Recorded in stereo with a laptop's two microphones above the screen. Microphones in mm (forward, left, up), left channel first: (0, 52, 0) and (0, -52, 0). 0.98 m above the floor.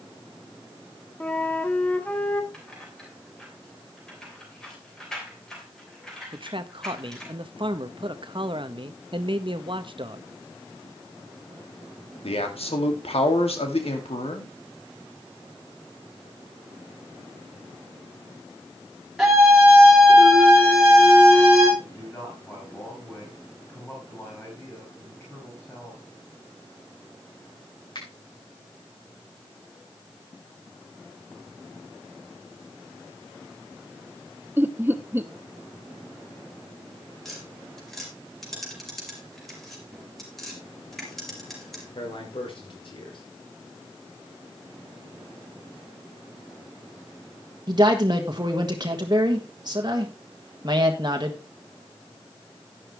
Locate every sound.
1.2 s a flute: 15° left (ahead or behind), 0.8 m
2.5 s keys jangling: 5° left (ahead or behind), 3 m
6.3 s a man speaking: 55° right (ahead or behind), 0.8 m
12.2 s a man speaking: 70° left (ahead or behind), 2 m
19.2 s a scream: 5° right (ahead or behind), 4 m
21.8 s a man speaking: 25° left (ahead or behind), 5 m
27.9 s a finger snap: 45° left (ahead or behind), 7.5 m
34.6 s laughter: 20° right (ahead or behind), 0.7 m
37.2 s tapping: centre (ahead or behind), 3.5 m
42.0 s a man speaking: 55° left (ahead or behind), 3 m
47.7 s a man speaking: 45° right (ahead or behind), 1.5 m